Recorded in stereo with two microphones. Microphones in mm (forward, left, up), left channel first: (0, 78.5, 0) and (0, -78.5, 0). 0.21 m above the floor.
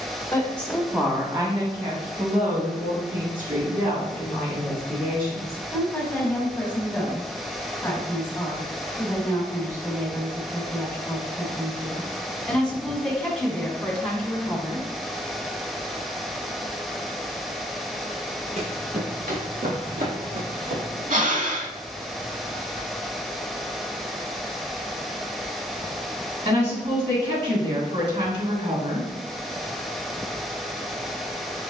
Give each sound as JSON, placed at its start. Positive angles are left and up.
{"t": 0.3, "sound": "a woman speaking", "side_deg": 20, "distance_m": 1.2}
{"t": 5.7, "sound": "a woman speaking", "side_deg": 10, "distance_m": 1.3}
{"t": 12.5, "sound": "a woman speaking", "side_deg": 5, "distance_m": 1.5}
{"t": 18.6, "sound": "running footsteps", "side_deg": -50, "distance_m": 0.7}
{"t": 21.1, "sound": "breathing", "side_deg": -60, "distance_m": 0.7}
{"t": 26.4, "sound": "a woman speaking", "side_deg": -45, "distance_m": 2.0}